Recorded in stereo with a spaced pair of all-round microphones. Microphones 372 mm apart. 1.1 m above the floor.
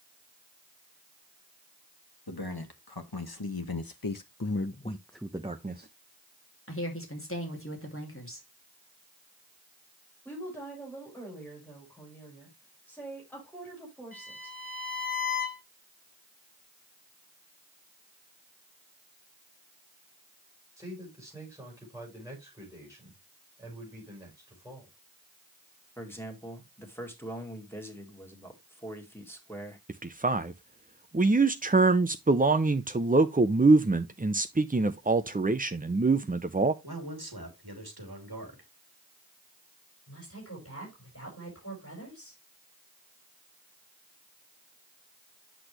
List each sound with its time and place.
2.3 s a man speaking: 80° left, 1.5 m; by 5.9 s 30° right (ahead or behind), 0.8 m
6.7 s a woman speaking: 35° left (ahead or behind), 2.5 m
10.2 s a woman speaking: 5° left (ahead or behind), 5.5 m
14.1 s a violin: 20° left (ahead or behind), 3 m
20.8 s a man speaking: 10° right (ahead or behind), 6 m
26.0 s a man speaking: 5° left (ahead or behind), 1.8 m
29.9 s a man speaking: 25° right (ahead or behind), 0.5 m
36.8 s a man speaking: 75° right (ahead or behind), 3 m
40.1 s a woman speaking: 40° left (ahead or behind), 5.5 m